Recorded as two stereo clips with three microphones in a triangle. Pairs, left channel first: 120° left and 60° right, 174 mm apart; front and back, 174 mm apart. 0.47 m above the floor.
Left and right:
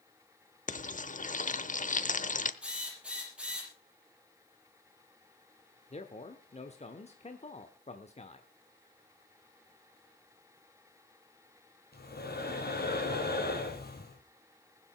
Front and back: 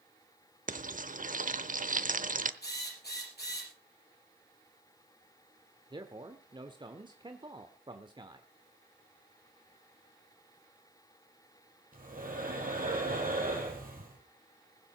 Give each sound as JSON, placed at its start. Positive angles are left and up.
{"t": 0.7, "sound": "frying", "azimuth_deg": 150, "distance_m": 0.8}
{"t": 2.6, "sound": "a drill", "azimuth_deg": 25, "distance_m": 5.5}
{"t": 5.9, "sound": "a man speaking", "azimuth_deg": 135, "distance_m": 1.1}
{"t": 11.9, "sound": "breathing", "azimuth_deg": 145, "distance_m": 3.5}